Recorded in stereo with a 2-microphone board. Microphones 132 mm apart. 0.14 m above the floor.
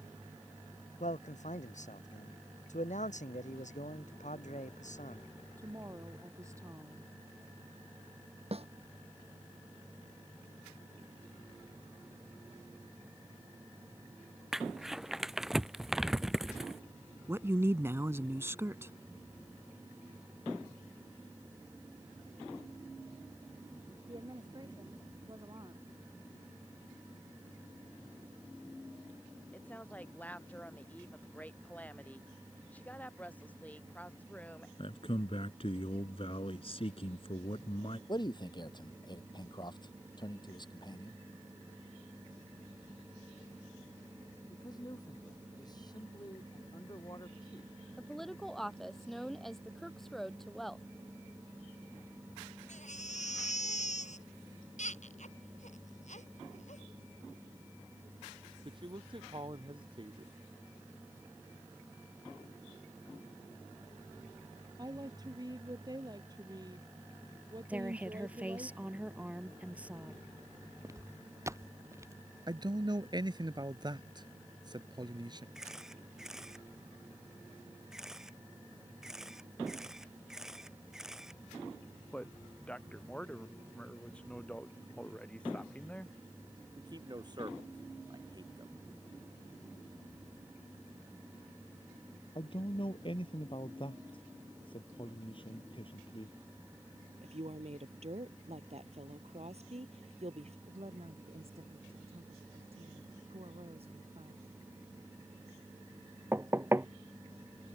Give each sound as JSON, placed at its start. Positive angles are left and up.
{"t": 1.0, "sound": "a man speaking", "side_deg": 65}
{"t": 5.6, "sound": "a woman speaking", "side_deg": -25}
{"t": 8.5, "sound": "a snare drum", "side_deg": -50}
{"t": 14.5, "sound": "crumpling", "side_deg": 0}
{"t": 17.3, "sound": "a man speaking", "side_deg": -20}
{"t": 24.1, "sound": "a woman speaking", "side_deg": -30}
{"t": 29.5, "sound": "a woman speaking", "side_deg": 10}
{"t": 34.8, "sound": "a man speaking", "side_deg": 45}
{"t": 38.1, "sound": "a man speaking", "side_deg": 35}
{"t": 44.5, "sound": "a man speaking", "side_deg": 30}
{"t": 48.0, "sound": "a woman speaking", "side_deg": 5}
{"t": 52.7, "sound": "a baby crying", "side_deg": 65}
{"t": 58.6, "sound": "a man speaking", "side_deg": -40}
{"t": 64.8, "sound": "a woman speaking", "side_deg": -30}
{"t": 67.7, "sound": "a woman speaking", "side_deg": -10}
{"t": 70.8, "sound": "footsteps", "side_deg": -25}
{"t": 72.5, "sound": "a man speaking", "side_deg": -35}
{"t": 75.5, "sound": "a camera shutter", "side_deg": -5}
{"t": 82.1, "sound": "a man speaking", "side_deg": 10}
{"t": 86.8, "sound": "a man speaking", "side_deg": -30}
{"t": 92.3, "sound": "a man speaking", "side_deg": 40}
{"t": 97.2, "sound": "a woman speaking", "side_deg": -55}
{"t": 100.7, "sound": "a woman speaking", "side_deg": -50}
{"t": 106.3, "sound": "knocking", "side_deg": -20}